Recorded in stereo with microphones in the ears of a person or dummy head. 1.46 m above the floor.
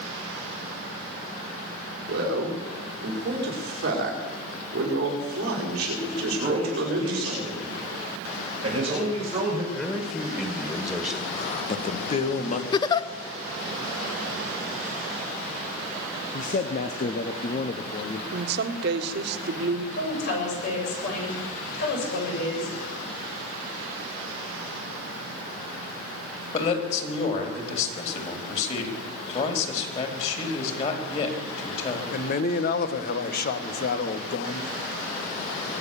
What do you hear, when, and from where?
2.1 s a man speaking: 55° right (ahead or behind), 5 m
6.4 s a man speaking: 25° right (ahead or behind), 7 m
9.7 s a man speaking: 10° left (ahead or behind), 1.7 m
11.3 s a man speaking: 45° left (ahead or behind), 1.5 m
12.7 s a giggle: 25° left (ahead or behind), 0.6 m
16.3 s a man speaking: 45° left (ahead or behind), 0.9 m
18.3 s a woman speaking: 70° right (ahead or behind), 1.3 m
19.9 s a woman speaking: 65° left (ahead or behind), 7 m
26.5 s a man speaking: 35° left (ahead or behind), 3.5 m
32.1 s a man speaking: 60° left (ahead or behind), 1.3 m